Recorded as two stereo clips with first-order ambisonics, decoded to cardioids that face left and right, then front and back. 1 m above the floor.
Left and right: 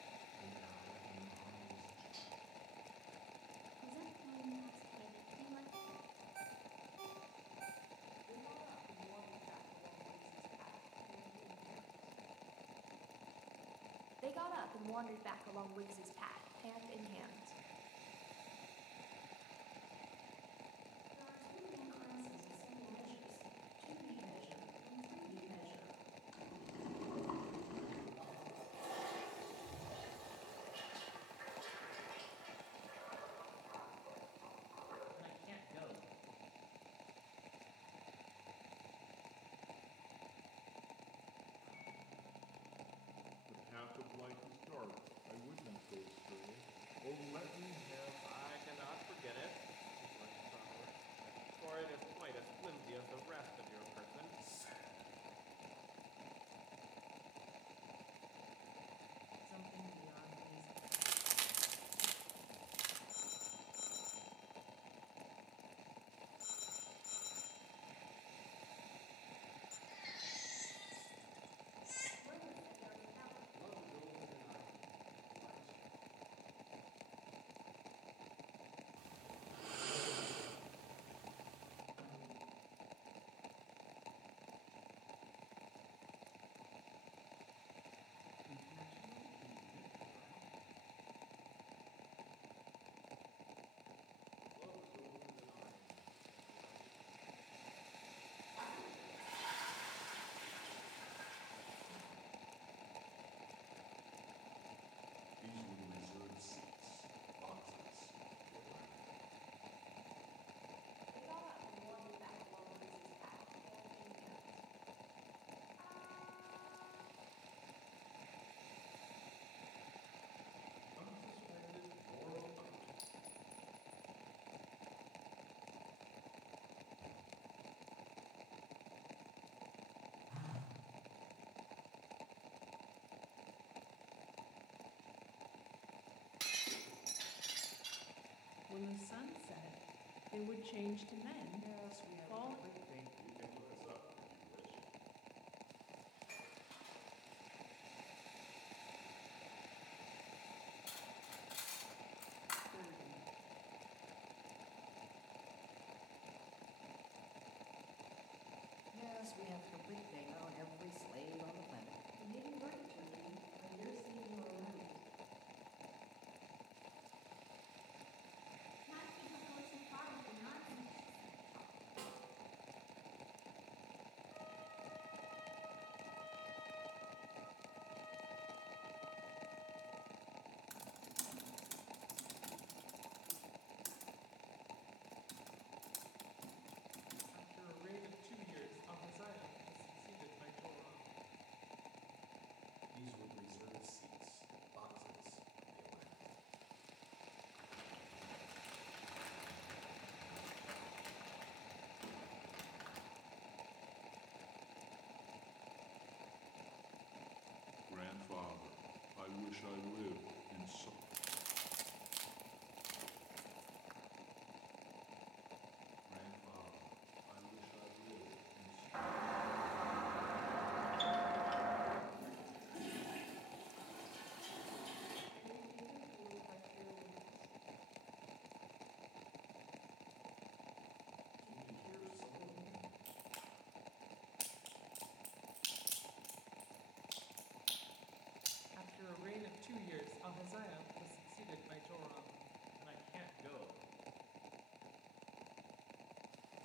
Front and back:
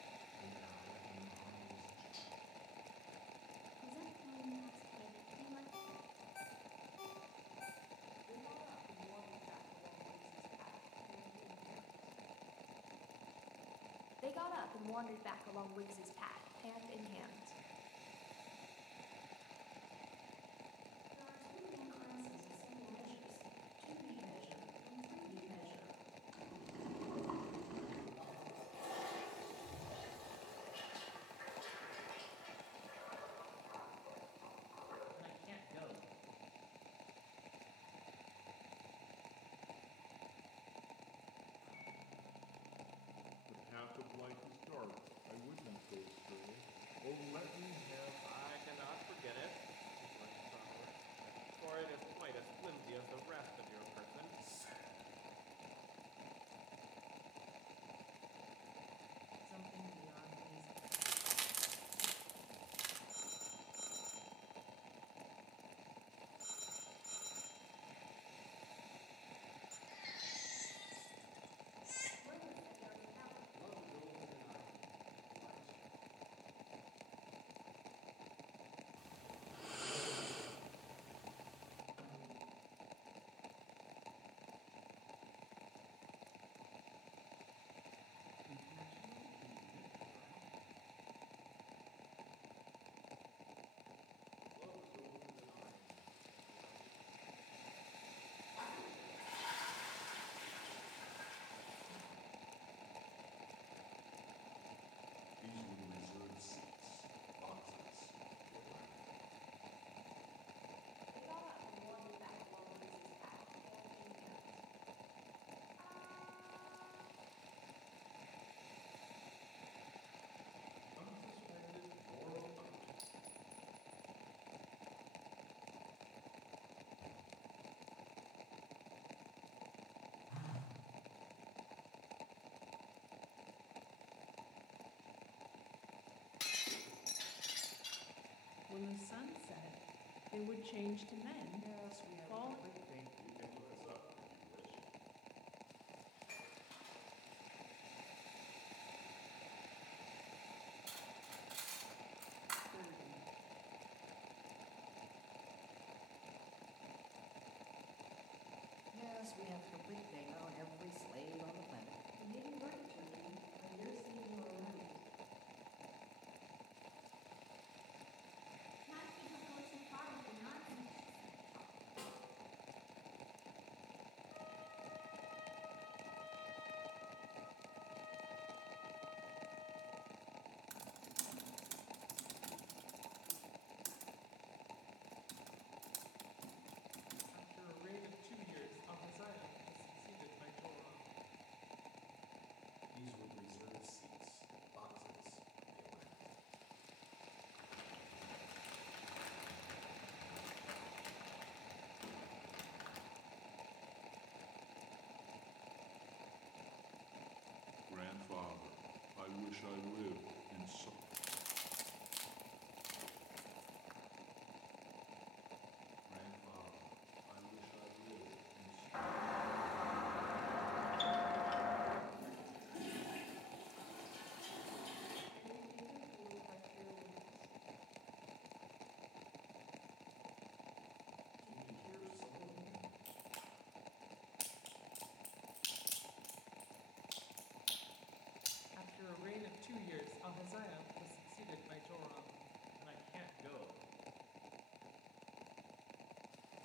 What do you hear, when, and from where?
0.4 s a man speaking: 30° left, 4 m
2.1 s dishes clattering: 5° left, 2.5 m
3.8 s a woman speaking: 65° right, 0.8 m
5.7 s a ringtone: 50° right, 0.5 m
8.3 s a woman speaking: 50° left, 0.9 m
14.2 s a woman speaking: 40° right, 0.5 m
21.1 s a woman speaking: 35° left, 4 m
26.3 s boiling: 95° left, 1.8 m
28.2 s a toilet flushing: 25° right, 2.5 m
35.1 s a man speaking: 50° left, 0.8 m
41.6 s a microwave: 30° left, 3 m
43.5 s a man speaking: 15° left, 0.5 m
48.2 s a man speaking: 165° right, 0.6 m
54.4 s whispering: 75° left, 2 m
59.5 s a woman speaking: 85° left, 0.8 m
60.8 s a crack: 115° right, 0.5 m
63.1 s a phone ringing: 75° left, 0.6 m
69.9 s a baby crying: 30° left, 1.4 m
72.2 s a woman speaking: 50° left, 3 m
73.5 s a man speaking: 25° right, 2.5 m
79.0 s snoring: 80° right, 0.7 m
82.0 s a snare drum: 60° right, 1.0 m
88.5 s a man speaking: 170° left, 0.8 m
94.5 s a man speaking: 55° left, 3 m
98.6 s a toilet flushing: 10° right, 1.8 m
105.4 s a man speaking: 10° right, 1.8 m
111.1 s a woman speaking: 15° right, 2.5 m
115.8 s a trumpet: 75° left, 1.0 m
120.8 s a man speaking: 55° left, 3.5 m
123.0 s a clink: 80° left, 2 m
127.0 s a cupboard door: 40° right, 1.2 m
130.3 s a phone buzzing: 25° right, 1.3 m
136.4 s breaking glass: 30° right, 1.5 m
138.7 s a woman speaking: 45° left, 0.5 m
141.6 s a man speaking: 60° left, 0.8 m
143.2 s a man speaking: 10° right, 2.5 m
146.2 s dishes clattering: 30° left, 4 m
150.9 s cutlery clinking: 120° left, 1.5 m
152.7 s a woman speaking: 160° left, 0.8 m
158.9 s a man speaking: 90° left, 0.6 m
162.2 s a woman speaking: 25° right, 1.9 m
168.9 s a woman speaking: 55° left, 1.9 m
170.6 s breathing: 135° left, 0.9 m
172.0 s a snare drum: 60° right, 1.4 m
174.3 s a trumpet: 30° left, 2.5 m
180.7 s typing on a keyboard: 165° right, 0.7 m
187.3 s a woman speaking: 10° left, 1.3 m
192.9 s a man speaking: 60° right, 1.5 m
197.5 s crumpling: straight ahead, 1.0 m
202.0 s a snare drum: 65° right, 2 m
207.9 s a man speaking: 170° left, 0.5 m
211.0 s a crack: 80° right, 0.6 m
216.0 s a man speaking: 35° left, 4 m
218.9 s a doorbell: 20° right, 0.9 m
222.1 s a toilet flushing: 10° left, 3.5 m
225.3 s a woman speaking: 40° left, 1.7 m
231.4 s a man speaking: 75° left, 2.0 m
233.1 s a crack: 35° right, 2.5 m
238.8 s a woman speaking: 35° right, 0.7 m
242.8 s a man speaking: 45° left, 0.6 m